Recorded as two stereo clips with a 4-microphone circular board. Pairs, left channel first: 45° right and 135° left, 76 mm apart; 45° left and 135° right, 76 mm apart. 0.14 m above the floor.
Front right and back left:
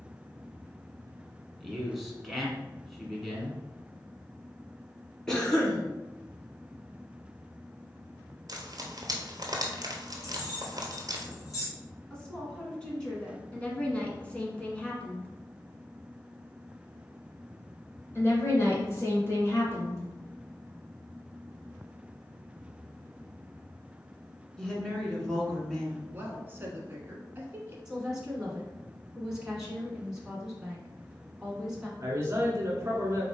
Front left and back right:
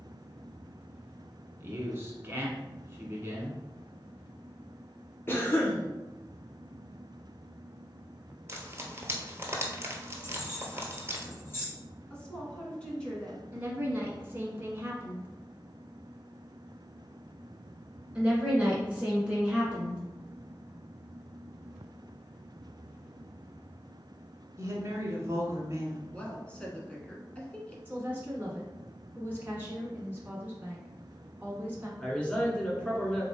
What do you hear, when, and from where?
1.6 s a man speaking: 140° right, 1.1 m
5.3 s a cough: 30° left, 1.5 m
8.5 s frying: 170° left, 0.8 m
10.2 s keys jangling: 10° right, 2 m
12.1 s a woman speaking: 5° left, 1.4 m
13.5 s a woman speaking: 105° right, 1.1 m
18.1 s a woman speaking: 70° right, 1.8 m
24.6 s a woman speaking: 125° right, 1.3 m
26.1 s a woman speaking: 105° left, 1.2 m
27.9 s a woman speaking: 155° right, 1.1 m
32.0 s a man speaking: 115° left, 1.3 m